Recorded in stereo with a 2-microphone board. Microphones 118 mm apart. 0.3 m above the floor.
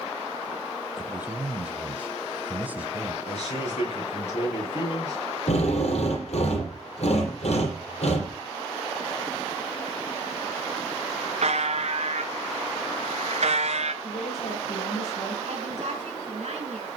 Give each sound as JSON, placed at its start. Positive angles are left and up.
{"t": 1.0, "sound": "a man speaking", "side_deg": -15, "distance_m": 1.4}
{"t": 3.2, "sound": "a man speaking", "side_deg": 65, "distance_m": 5.5}
{"t": 5.5, "sound": "a drill", "side_deg": 65, "distance_m": 5.5}
{"t": 11.4, "sound": "a buzzer", "side_deg": -70, "distance_m": 1.1}
{"t": 14.0, "sound": "a woman speaking", "side_deg": 80, "distance_m": 8.0}
{"t": 15.5, "sound": "a woman speaking", "side_deg": -70, "distance_m": 4.0}